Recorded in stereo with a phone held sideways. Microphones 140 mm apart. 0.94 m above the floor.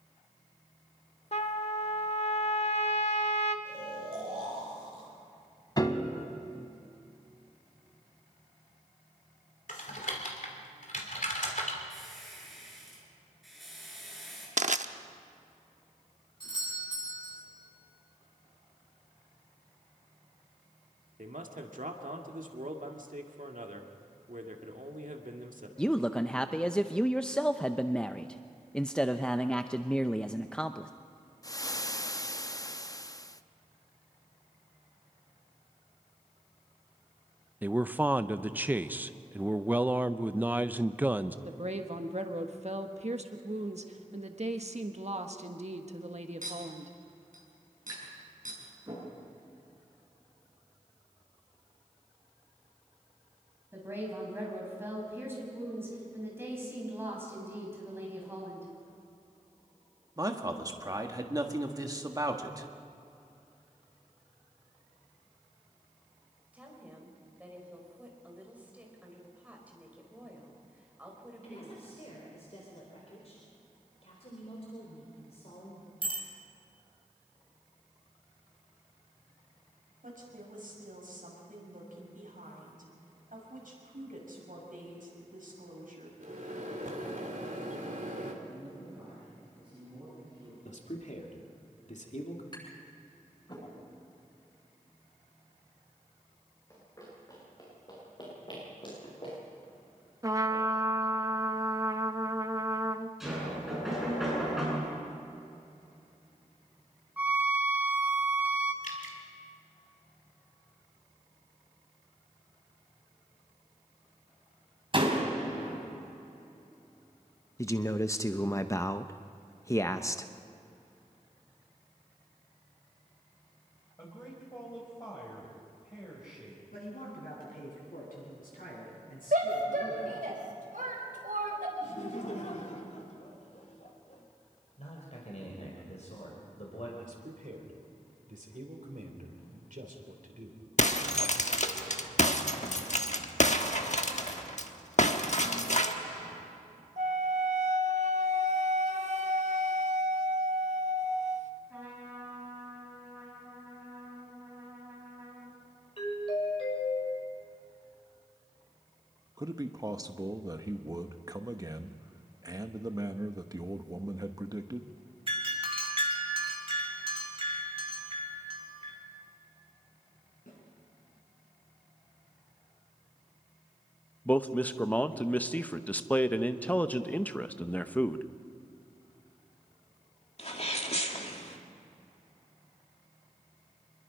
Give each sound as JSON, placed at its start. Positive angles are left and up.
{"t": 1.3, "sound": "a trumpet", "side_deg": 50, "distance_m": 1.0}
{"t": 3.6, "sound": "snoring", "side_deg": -40, "distance_m": 9.5}
{"t": 5.8, "sound": "a piano", "side_deg": 30, "distance_m": 1.5}
{"t": 9.7, "sound": "typing on a keyboard", "side_deg": 65, "distance_m": 3.0}
{"t": 11.9, "sound": "a squeak", "side_deg": 0, "distance_m": 6.0}
{"t": 14.6, "sound": "crushing", "side_deg": -60, "distance_m": 0.7}
{"t": 16.4, "sound": "a doorbell", "side_deg": 35, "distance_m": 8.0}
{"t": 21.2, "sound": "a man speaking", "side_deg": -70, "distance_m": 1.9}
{"t": 25.8, "sound": "a man speaking", "side_deg": 5, "distance_m": 0.5}
{"t": 31.4, "sound": "frying", "side_deg": 25, "distance_m": 0.5}
{"t": 37.6, "sound": "a man speaking", "side_deg": -10, "distance_m": 0.6}
{"t": 41.5, "sound": "a woman speaking", "side_deg": -55, "distance_m": 1.4}
{"t": 46.4, "sound": "a clink", "side_deg": -75, "distance_m": 5.5}
{"t": 47.9, "sound": "tapping", "side_deg": -30, "distance_m": 8.5}
{"t": 53.7, "sound": "a woman speaking", "side_deg": -15, "distance_m": 5.5}
{"t": 60.2, "sound": "a man speaking", "side_deg": -25, "distance_m": 1.6}
{"t": 66.5, "sound": "a woman speaking", "side_deg": -10, "distance_m": 5.0}
{"t": 71.4, "sound": "a woman speaking", "side_deg": 50, "distance_m": 3.5}
{"t": 76.0, "sound": "a bicycle bell", "side_deg": 40, "distance_m": 3.5}
{"t": 80.0, "sound": "a woman speaking", "side_deg": -75, "distance_m": 6.5}
{"t": 86.2, "sound": "a microwave", "side_deg": -70, "distance_m": 3.0}
{"t": 88.4, "sound": "a man speaking", "side_deg": -15, "distance_m": 10.0}
{"t": 90.7, "sound": "a man speaking", "side_deg": 60, "distance_m": 3.0}
{"t": 92.5, "sound": "tapping", "side_deg": 35, "distance_m": 10.0}
{"t": 96.7, "sound": "running footsteps", "side_deg": 20, "distance_m": 9.5}
{"t": 100.2, "sound": "a trumpet", "side_deg": -25, "distance_m": 0.9}
{"t": 103.2, "sound": "knocking", "side_deg": -5, "distance_m": 8.0}
{"t": 107.2, "sound": "a violin", "side_deg": -10, "distance_m": 1.5}
{"t": 108.8, "sound": "dripping", "side_deg": 70, "distance_m": 3.0}
{"t": 114.9, "sound": "a door slam", "side_deg": -40, "distance_m": 4.5}
{"t": 117.6, "sound": "a man speaking", "side_deg": 20, "distance_m": 0.6}
{"t": 124.0, "sound": "a man speaking", "side_deg": 25, "distance_m": 4.0}
{"t": 126.7, "sound": "a man speaking", "side_deg": 80, "distance_m": 9.5}
{"t": 129.3, "sound": "a shout", "side_deg": -75, "distance_m": 5.0}
{"t": 131.8, "sound": "laughter", "side_deg": 55, "distance_m": 3.0}
{"t": 134.8, "sound": "a man speaking", "side_deg": 55, "distance_m": 4.0}
{"t": 137.0, "sound": "a man speaking", "side_deg": -70, "distance_m": 3.5}
{"t": 140.8, "sound": "breaking glass", "side_deg": 60, "distance_m": 1.2}
{"t": 147.0, "sound": "a flute", "side_deg": -60, "distance_m": 1.1}
{"t": 151.7, "sound": "a trumpet", "side_deg": -15, "distance_m": 5.5}
{"t": 156.0, "sound": "a doorbell", "side_deg": 40, "distance_m": 4.5}
{"t": 159.4, "sound": "a man speaking", "side_deg": -25, "distance_m": 1.0}
{"t": 165.3, "sound": "a doorbell", "side_deg": -40, "distance_m": 2.0}
{"t": 170.5, "sound": "a snare drum", "side_deg": 85, "distance_m": 6.5}
{"t": 174.2, "sound": "a man speaking", "side_deg": 10, "distance_m": 0.7}
{"t": 180.4, "sound": "a sneeze", "side_deg": 50, "distance_m": 2.5}